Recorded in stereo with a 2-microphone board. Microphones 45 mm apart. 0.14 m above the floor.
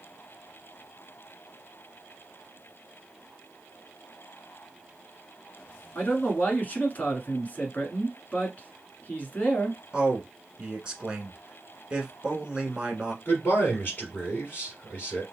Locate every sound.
6.0 s a man speaking: 40° left (ahead or behind), 1.3 m
9.9 s a man speaking: 20° right (ahead or behind), 1.3 m
13.2 s a man speaking: 45° left (ahead or behind), 2.5 m